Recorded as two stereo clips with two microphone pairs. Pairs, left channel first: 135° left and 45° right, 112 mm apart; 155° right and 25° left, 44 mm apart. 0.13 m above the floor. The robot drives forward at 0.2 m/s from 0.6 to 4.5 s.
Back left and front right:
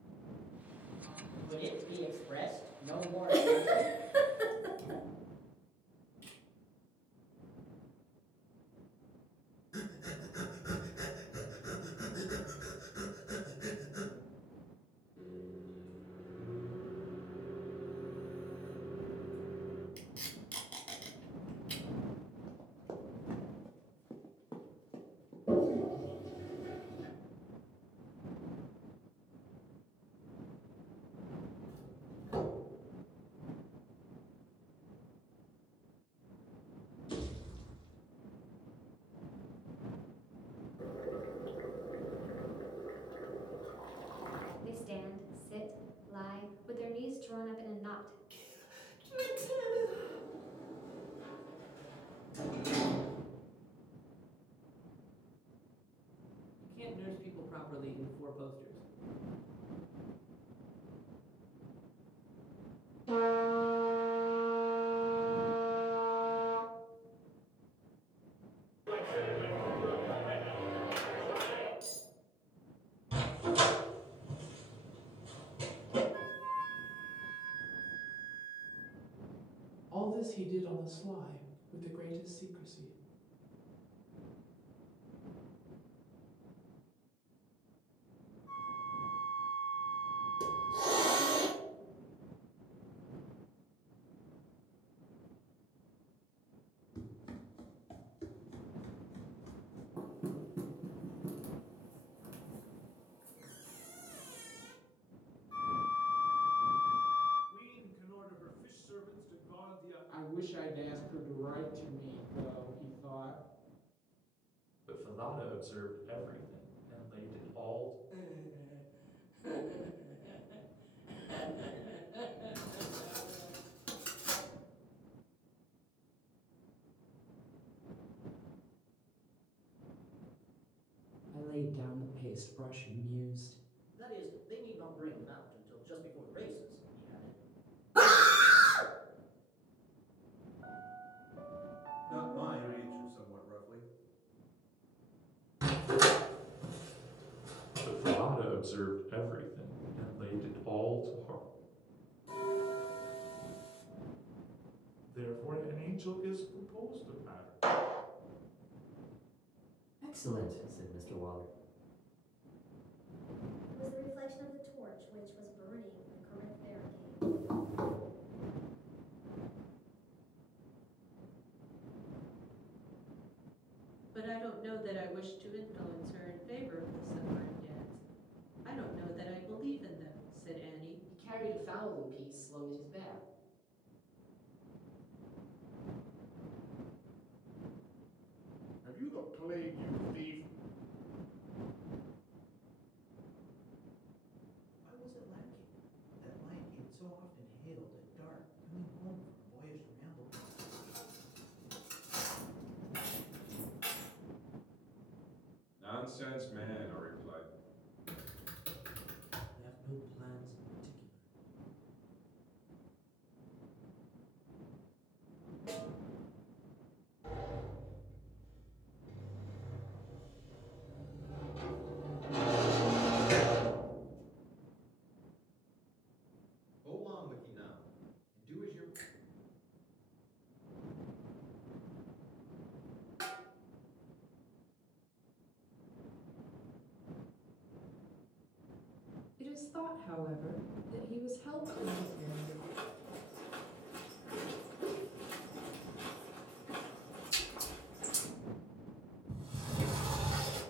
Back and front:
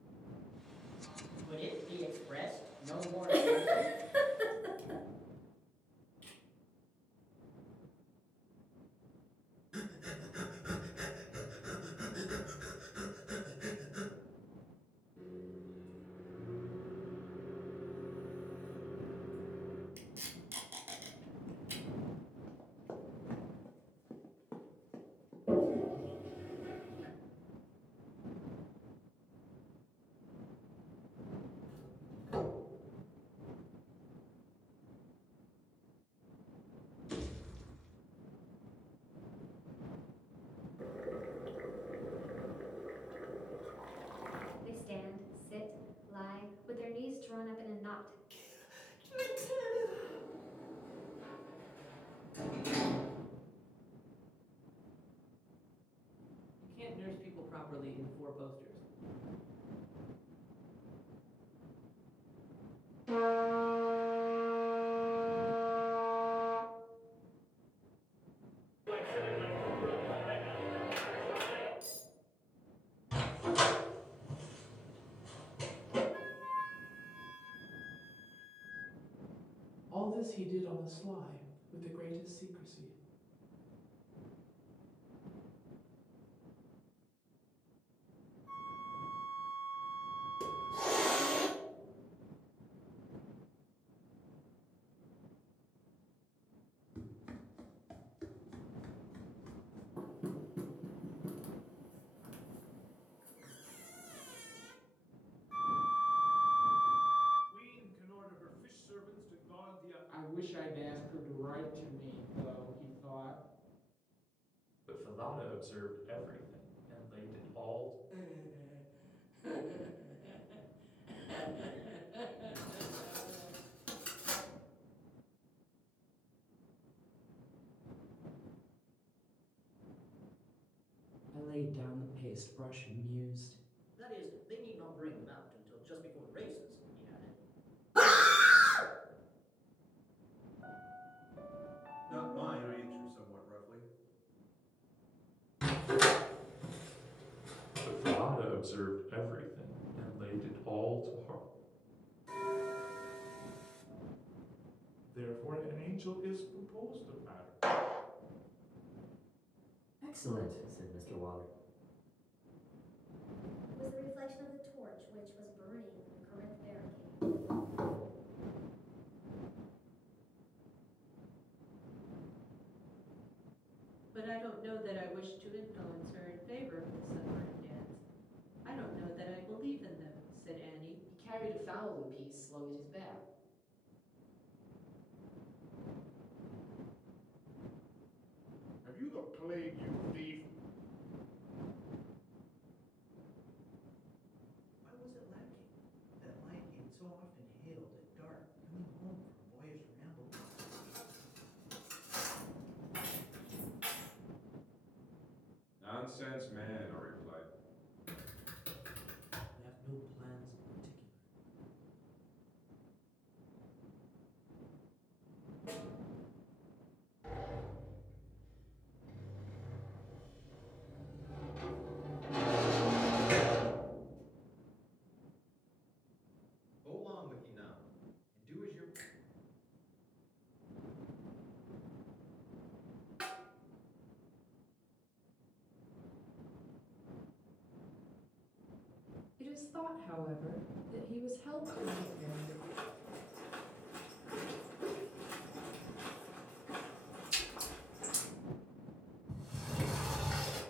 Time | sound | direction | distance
1.4 | a man speaking | 105° left | 1.3 m
3.3 | a giggle | 5° left | 0.8 m
6.2 | a camera shutter | 170° right | 1.8 m
9.7 | breathing | 100° left | 0.7 m
15.2 | a microwave | 150° right | 1.4 m
20.0 | tape being pulled | 60° left | 0.9 m
22.5 | running footsteps | 95° right | 1.0 m
25.5 | a toilet flushing | 80° left | 1.0 m
31.7 | a doorbell | 85° right | 1.9 m
37.1 | a pop | 135° left | 0.9 m
40.8 | boiling | 105° left | 0.6 m
44.6 | a woman speaking | 125° right | 1.2 m
48.3 | a sneeze | 100° right | 1.4 m
50.0 | a sliding door | 165° right | 1.3 m
56.6 | a man speaking | 165° right | 1.1 m
63.1 | a trumpet | 120° left | 1.3 m
68.9 | a clap | 115° right | 1.6 m
71.8 | cutlery clinking | 55° left | 1.0 m
73.1 | a dog barking | 75° right | 1.3 m
76.1 | a flute | 60° right | 1.3 m
79.9 | a woman speaking | 145° right | 1.5 m
88.5 | a flute | 130° left | 1.2 m
90.4 | a hiss | 85° right | 0.8 m
97.0 | running footsteps | 80° left | 0.9 m
100.0 | knocking | 20° right | 0.9 m
105.5 | a flute | 110° left | 0.6 m
107.5 | a man speaking | 155° left | 1.1 m
110.1 | a woman speaking | 170° left | 1.5 m
114.9 | a man speaking | 100° right | 1.8 m
118.1 | laughter | 120° left | 1.3 m
122.5 | crumpling | 155° right | 1.0 m
131.3 | a woman speaking | 175° left | 1.2 m
134.0 | a man speaking | 75° right | 2.0 m
137.9 | a scream | straight ahead | 1.2 m
140.6 | a piano | 5° left | 0.5 m
142.1 | a man speaking | 85° right | 1.7 m
145.6 | a dog barking | 85° right | 0.6 m
147.8 | a man speaking | 75° left | 1.3 m
152.3 | a bell | 135° left | 0.5 m
155.1 | a man speaking | 120° right | 1.1 m
157.6 | a gunshot | 125° left | 0.8 m
160.0 | a man speaking | straight behind | 2.0 m
163.7 | a woman speaking | 120° left | 1.8 m
167.2 | knocking | 120° right | 0.9 m
174.1 | a woman speaking | 60° left | 1.6 m
181.1 | a woman speaking | 105° right | 1.6 m
188.8 | a man speaking | 175° right | 1.1 m
194.8 | a man speaking | 105° left | 1.7 m
200.3 | crumpling | 175° right | 1.6 m
202.9 | keys jangling | 80° left | 1.3 m
205.8 | a man speaking | 145° right | 1.6 m
208.1 | typing on a keyboard | 150° right | 1.7 m
209.6 | a man speaking | 60° left | 1.2 m
215.7 | a snare drum | 130° right | 1.0 m
217.2 | a sliding door | 140° left | 1.7 m
223.3 | a gunshot | 75° left | 1.3 m
226.8 | a man speaking | 115° right | 2.0 m
228.9 | a finger snap | 100° right | 1.2 m
233.2 | a snare drum | 30° right | 1.1 m
239.4 | a woman speaking | 65° left | 1.1 m
241.7 | a rattle | 150° right | 1.3 m
247.3 | a splash | 95° left | 1.7 m
249.3 | a sliding door | 80° right | 1.4 m